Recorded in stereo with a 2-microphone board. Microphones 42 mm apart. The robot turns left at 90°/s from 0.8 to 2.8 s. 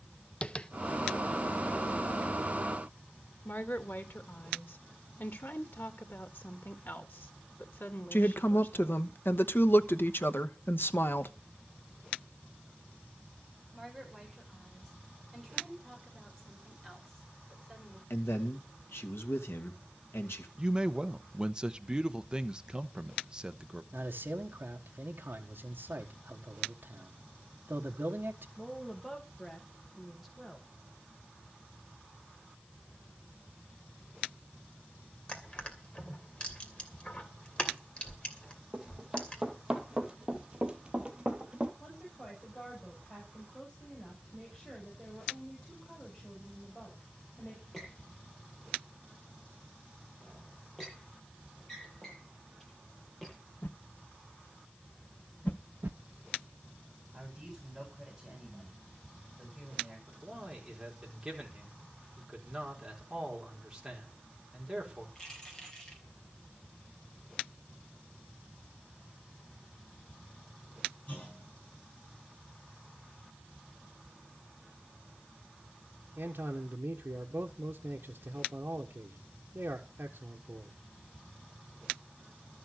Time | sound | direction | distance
0.4 | tapping | 25° left (ahead or behind) | 0.7 m
3.5 | a woman speaking | 60° left (ahead or behind) | 2 m
8.1 | a woman speaking | 60° left (ahead or behind) | 1.0 m
13.7 | a woman speaking | 5° left (ahead or behind) | 6.5 m
18.1 | a man speaking | 85° left | 1.8 m
20.6 | a man speaking | 20° right (ahead or behind) | 0.9 m
23.9 | a man speaking | 60° right (ahead or behind) | 1.6 m
28.6 | a woman speaking | 5° left (ahead or behind) | 2.5 m
35.3 | crushing | 30° left (ahead or behind) | 2.5 m
38.7 | running footsteps | 15° right (ahead or behind) | 3 m
41.8 | a woman speaking | 15° left (ahead or behind) | 6 m
47.7 | a squeak | 10° left (ahead or behind) | 9 m
53.6 | a whoosh | 45° left (ahead or behind) | 0.7 m
55.8 | a whoosh | 60° right (ahead or behind) | 0.6 m
57.1 | a man speaking | 10° right (ahead or behind) | 7 m
60.1 | a man speaking | 15° right (ahead or behind) | 4.5 m
65.2 | keys jangling | 20° left (ahead or behind) | 5 m
71.1 | a clunk | 40° left (ahead or behind) | 8.5 m
76.2 | a man speaking | 75° right (ahead or behind) | 1.3 m